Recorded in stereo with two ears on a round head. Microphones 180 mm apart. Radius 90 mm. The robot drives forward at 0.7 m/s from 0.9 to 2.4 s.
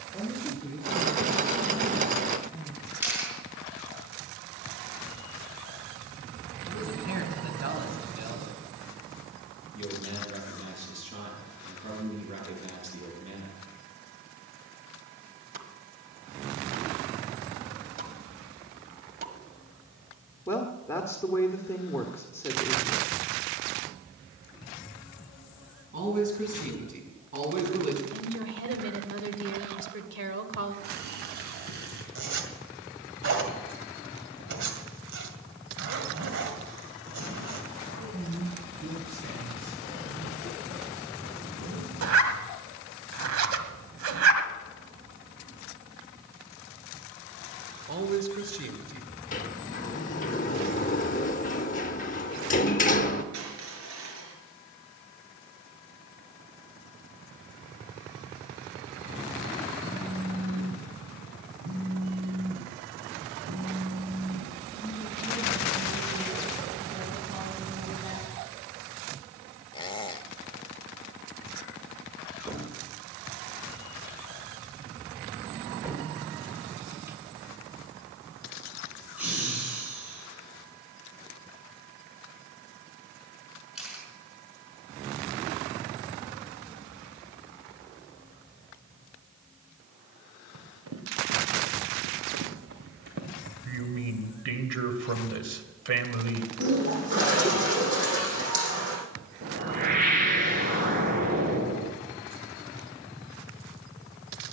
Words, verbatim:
The old man recognized his child, and Karuni recognized the old man. Well, that's the way the thing works, said Israel. Always Christianity, always religion. In your head a minute, mother dear, whispered Carol, called. Always Christianity. You mean danger from this family?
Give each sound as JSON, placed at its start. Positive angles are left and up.
{"t": 0.1, "sound": "a woman speaking", "side_deg": 5, "distance_m": 9.0}
{"t": 3.0, "sound": "a camera shutter", "side_deg": -10, "distance_m": 6.0}
{"t": 6.7, "sound": "a man speaking", "side_deg": -45, "distance_m": 3.0}
{"t": 9.7, "sound": "a man speaking", "side_deg": -35, "distance_m": 8.5}
{"t": 15.5, "sound": "a pop", "side_deg": -45, "distance_m": 1.4}
{"t": 20.5, "sound": "a woman speaking", "side_deg": 15, "distance_m": 1.4}
{"t": 25.9, "sound": "a man speaking", "side_deg": -40, "distance_m": 6.0}
{"t": 28.1, "sound": "a woman speaking", "side_deg": -60, "distance_m": 2.0}
{"t": 30.8, "sound": "boiling", "side_deg": -55, "distance_m": 3.5}
{"t": 32.1, "sound": "a zipper", "side_deg": -65, "distance_m": 2.5}
{"t": 37.9, "sound": "a man speaking", "side_deg": -50, "distance_m": 6.5}
{"t": 42.0, "sound": "a zipper", "side_deg": -80, "distance_m": 1.4}
{"t": 47.9, "sound": "a man speaking", "side_deg": -50, "distance_m": 1.9}
{"t": 49.3, "sound": "a sliding door", "side_deg": 40, "distance_m": 0.8}
{"t": 53.3, "sound": "crushing", "side_deg": -80, "distance_m": 4.5}
{"t": 59.8, "sound": "a phone buzzing", "side_deg": -75, "distance_m": 4.5}
{"t": 64.7, "sound": "a woman speaking", "side_deg": -25, "distance_m": 9.0}
{"t": 69.7, "sound": "a squeak", "side_deg": 25, "distance_m": 0.9}
{"t": 72.2, "sound": "a cupboard door", "side_deg": -10, "distance_m": 1.9}
{"t": 79.2, "sound": "laughter", "side_deg": -10, "distance_m": 6.5}
{"t": 83.8, "sound": "a camera shutter", "side_deg": -5, "distance_m": 6.0}
{"t": 90.5, "sound": "running footsteps", "side_deg": -75, "distance_m": 4.0}
{"t": 93.7, "sound": "a man speaking", "side_deg": -65, "distance_m": 2.5}
{"t": 96.6, "sound": "a bird", "side_deg": -40, "distance_m": 6.5}
{"t": 99.4, "sound": "a whoosh", "side_deg": -45, "distance_m": 2.0}